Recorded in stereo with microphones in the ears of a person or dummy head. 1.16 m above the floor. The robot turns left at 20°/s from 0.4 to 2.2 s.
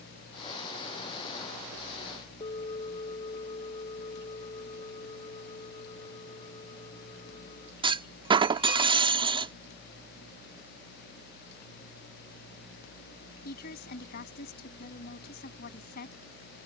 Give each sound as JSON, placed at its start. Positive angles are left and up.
{"t": 2.4, "sound": "a bell", "side_deg": 25}
{"t": 7.8, "sound": "a clunk", "side_deg": -30}
{"t": 13.4, "sound": "a woman speaking", "side_deg": 50}